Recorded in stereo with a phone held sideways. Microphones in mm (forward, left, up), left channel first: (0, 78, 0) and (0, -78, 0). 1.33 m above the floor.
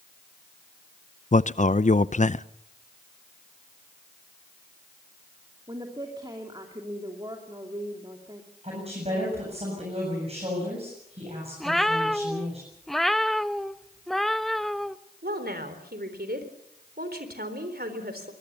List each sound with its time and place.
1.3 s a man speaking: 50° left (ahead or behind), 0.6 m
5.7 s a woman speaking: 25° right (ahead or behind), 3 m
8.6 s a woman speaking: 40° right (ahead or behind), 8 m
11.6 s a cat meowing: centre (ahead or behind), 0.6 m
15.2 s a woman speaking: 75° right (ahead or behind), 3.5 m